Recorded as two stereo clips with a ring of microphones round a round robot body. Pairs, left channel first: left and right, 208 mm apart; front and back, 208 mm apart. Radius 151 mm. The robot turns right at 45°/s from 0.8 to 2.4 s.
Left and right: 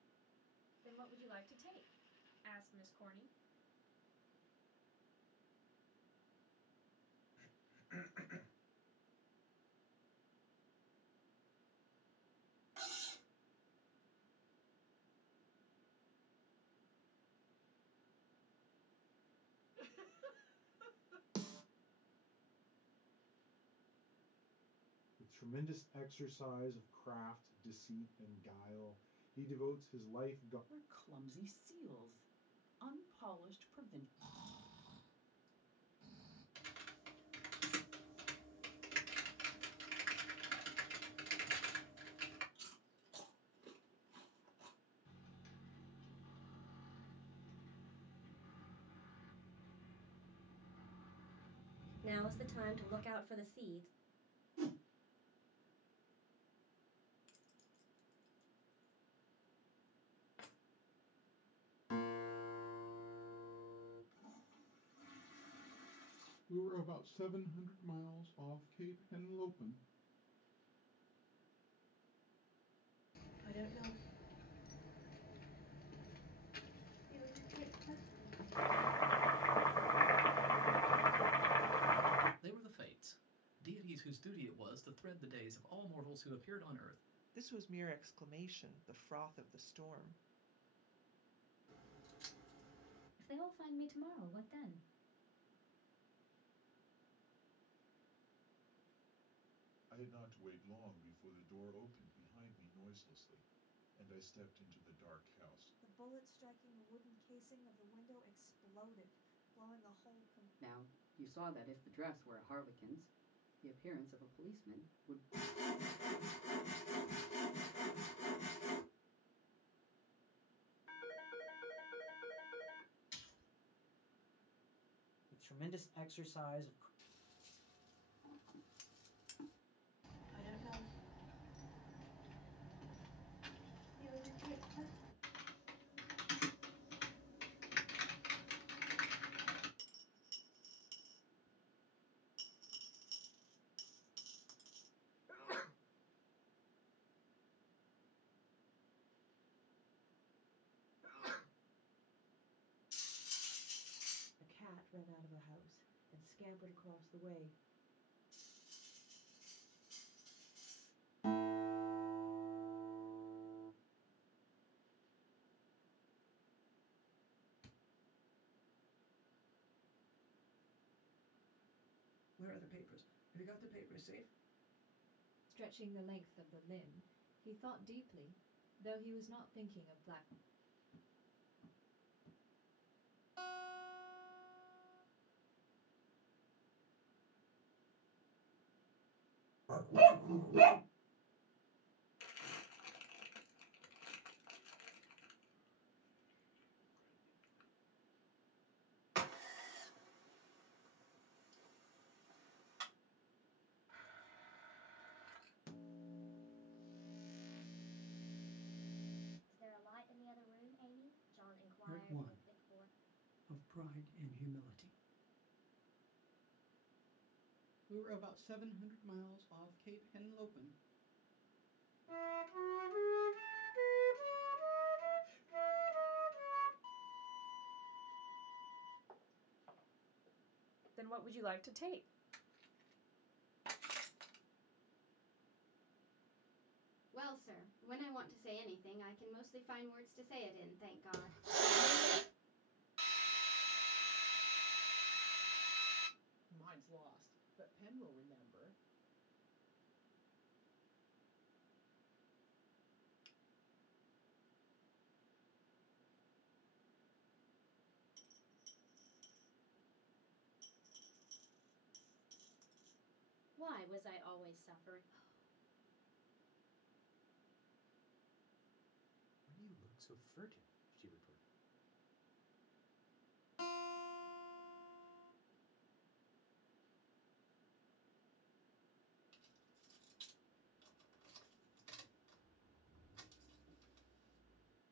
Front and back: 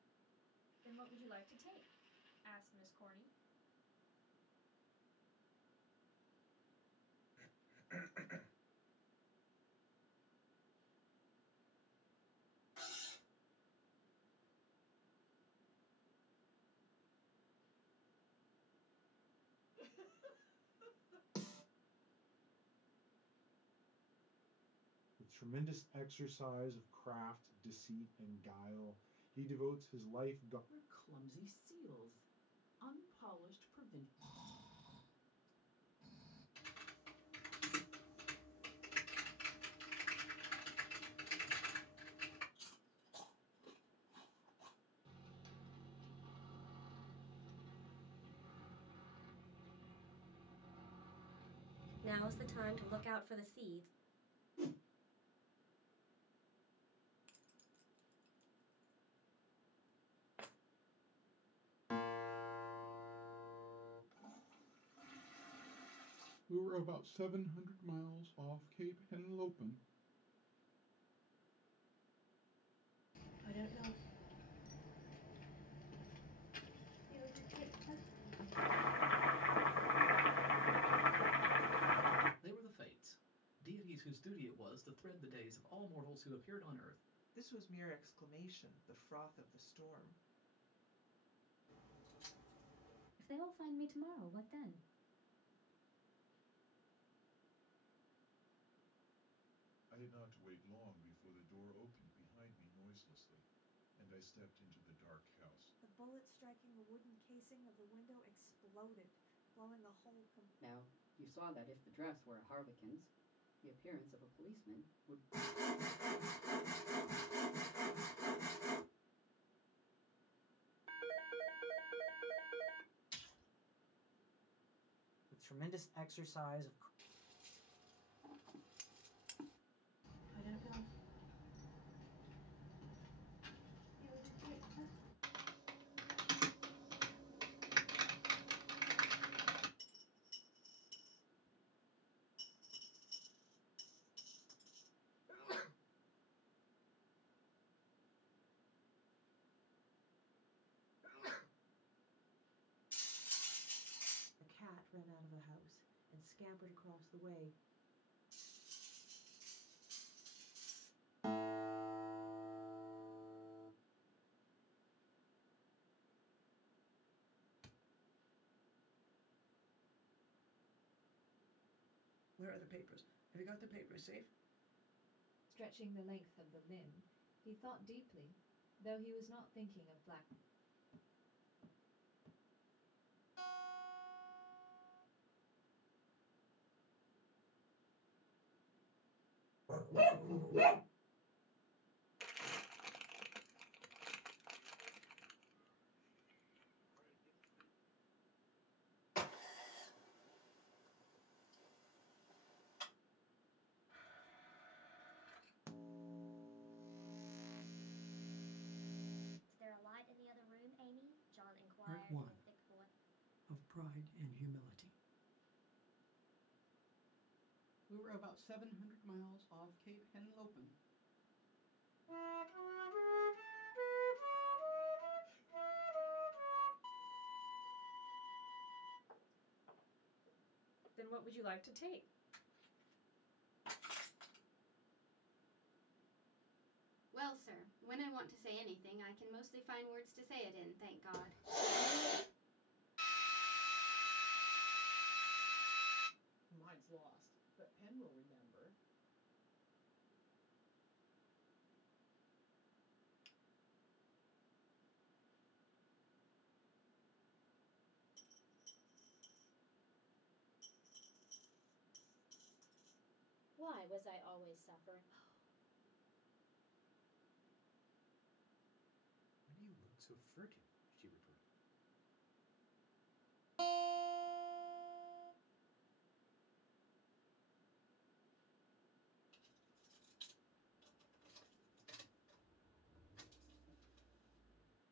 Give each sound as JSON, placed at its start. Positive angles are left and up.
{"t": 0.8, "sound": "a woman speaking", "azimuth_deg": -140, "distance_m": 1.3}
{"t": 7.4, "sound": "throat clearing", "azimuth_deg": 80, "distance_m": 1.2}
{"t": 12.8, "sound": "cutlery clinking", "azimuth_deg": -30, "distance_m": 1.6}
{"t": 19.7, "sound": "a giggle", "azimuth_deg": -55, "distance_m": 1.4}
{"t": 21.4, "sound": "a snare drum", "azimuth_deg": -55, "distance_m": 0.5}
{"t": 25.2, "sound": "a man speaking", "azimuth_deg": 140, "distance_m": 0.7}
{"t": 30.7, "sound": "a woman speaking", "azimuth_deg": -30, "distance_m": 1.5}
{"t": 34.2, "sound": "snoring", "azimuth_deg": -90, "distance_m": 1.4}
{"t": 36.5, "sound": "typing on a keyboard", "azimuth_deg": -70, "distance_m": 1.4}
{"t": 42.5, "sound": "chewing", "azimuth_deg": -55, "distance_m": 1.6}
{"t": 45.0, "sound": "a microwave", "azimuth_deg": 110, "distance_m": 0.9}
{"t": 52.0, "sound": "a woman speaking", "azimuth_deg": -150, "distance_m": 0.7}
{"t": 54.6, "sound": "a whoosh", "azimuth_deg": -85, "distance_m": 1.0}
{"t": 57.3, "sound": "keys jangling", "azimuth_deg": 100, "distance_m": 0.6}
{"t": 61.9, "sound": "a guitar", "azimuth_deg": 85, "distance_m": 1.2}
{"t": 64.1, "sound": "a toilet flushing", "azimuth_deg": 80, "distance_m": 1.5}
{"t": 66.5, "sound": "a man speaking", "azimuth_deg": 135, "distance_m": 0.5}
{"t": 73.2, "sound": "a child speaking", "azimuth_deg": 50, "distance_m": 0.6}
{"t": 78.5, "sound": "chopping", "azimuth_deg": 15, "distance_m": 0.9}
{"t": 82.4, "sound": "a man speaking", "azimuth_deg": -85, "distance_m": 0.9}
{"t": 87.3, "sound": "a woman speaking", "azimuth_deg": -40, "distance_m": 0.6}
{"t": 91.7, "sound": "a crack", "azimuth_deg": -75, "distance_m": 1.5}
{"t": 93.2, "sound": "a woman speaking", "azimuth_deg": -130, "distance_m": 0.9}
{"t": 99.9, "sound": "a man speaking", "azimuth_deg": -20, "distance_m": 1.4}
{"t": 105.8, "sound": "a woman speaking", "azimuth_deg": 60, "distance_m": 0.8}
{"t": 110.6, "sound": "a man speaking", "azimuth_deg": -60, "distance_m": 1.4}
{"t": 115.3, "sound": "sawing", "azimuth_deg": 70, "distance_m": 0.9}
{"t": 120.9, "sound": "a phone ringing", "azimuth_deg": 115, "distance_m": 0.9}
{"t": 123.1, "sound": "a splash", "azimuth_deg": 65, "distance_m": 1.2}
{"t": 125.3, "sound": "a man speaking", "azimuth_deg": 60, "distance_m": 0.7}
{"t": 127.0, "sound": "scissors", "azimuth_deg": 95, "distance_m": 0.9}
{"t": 130.0, "sound": "a child speaking", "azimuth_deg": -5, "distance_m": 1.1}
{"t": 135.2, "sound": "typing on a keyboard", "azimuth_deg": 110, "distance_m": 0.7}
{"t": 139.8, "sound": "a dropped coin", "azimuth_deg": -70, "distance_m": 1.0}
{"t": 145.3, "sound": "a sneeze", "azimuth_deg": 20, "distance_m": 0.6}
{"t": 151.0, "sound": "a sneeze", "azimuth_deg": -35, "distance_m": 2.0}
{"t": 152.9, "sound": "cutlery clinking", "azimuth_deg": 80, "distance_m": 0.7}
{"t": 154.4, "sound": "a woman speaking", "azimuth_deg": -150, "distance_m": 0.7}
{"t": 158.3, "sound": "cutlery clinking", "azimuth_deg": 180, "distance_m": 0.7}
{"t": 161.2, "sound": "a guitar", "azimuth_deg": 120, "distance_m": 0.7}
{"t": 167.6, "sound": "a thud", "azimuth_deg": 95, "distance_m": 1.1}
{"t": 172.4, "sound": "a man speaking", "azimuth_deg": 145, "distance_m": 1.2}
{"t": 175.5, "sound": "a woman speaking", "azimuth_deg": -85, "distance_m": 0.9}
{"t": 180.3, "sound": "footsteps", "azimuth_deg": 155, "distance_m": 1.6}
{"t": 183.4, "sound": "a guitar", "azimuth_deg": -25, "distance_m": 1.6}
{"t": 189.7, "sound": "a dog barking", "azimuth_deg": -100, "distance_m": 0.8}
{"t": 192.2, "sound": "crumpling", "azimuth_deg": 90, "distance_m": 0.6}
{"t": 199.2, "sound": "a crack", "azimuth_deg": -60, "distance_m": 1.6}
{"t": 203.9, "sound": "a blender", "azimuth_deg": -70, "distance_m": 1.7}
{"t": 205.7, "sound": "a microwave", "azimuth_deg": 105, "distance_m": 0.7}
{"t": 209.5, "sound": "a woman speaking", "azimuth_deg": 165, "distance_m": 0.8}
{"t": 211.9, "sound": "a man speaking", "azimuth_deg": -150, "distance_m": 0.6}
{"t": 217.9, "sound": "a man speaking", "azimuth_deg": -95, "distance_m": 0.9}
{"t": 222.1, "sound": "a flute", "azimuth_deg": -75, "distance_m": 0.8}
{"t": 226.8, "sound": "a violin", "azimuth_deg": 80, "distance_m": 1.3}
{"t": 229.1, "sound": "footsteps", "azimuth_deg": -20, "distance_m": 1.5}
{"t": 231.0, "sound": "a woman speaking", "azimuth_deg": -15, "distance_m": 0.8}
{"t": 232.3, "sound": "crushing", "azimuth_deg": -45, "distance_m": 1.2}
{"t": 237.1, "sound": "a woman speaking", "azimuth_deg": 160, "distance_m": 1.0}
{"t": 241.1, "sound": "a hiss", "azimuth_deg": -70, "distance_m": 0.5}
{"t": 243.0, "sound": "a drill", "azimuth_deg": -35, "distance_m": 1.1}
{"t": 246.5, "sound": "a woman speaking", "azimuth_deg": -55, "distance_m": 0.8}
{"t": 253.2, "sound": "a finger snap", "azimuth_deg": 35, "distance_m": 0.8}
{"t": 258.2, "sound": "a dropped coin", "azimuth_deg": -55, "distance_m": 1.8}
{"t": 263.6, "sound": "a woman speaking", "azimuth_deg": -55, "distance_m": 1.4}
{"t": 265.1, "sound": "whispering", "azimuth_deg": 130, "distance_m": 1.1}
{"t": 269.5, "sound": "a man speaking", "azimuth_deg": 25, "distance_m": 0.8}
{"t": 273.6, "sound": "a guitar", "azimuth_deg": 110, "distance_m": 0.8}
{"t": 279.3, "sound": "keys jangling", "azimuth_deg": -85, "distance_m": 1.7}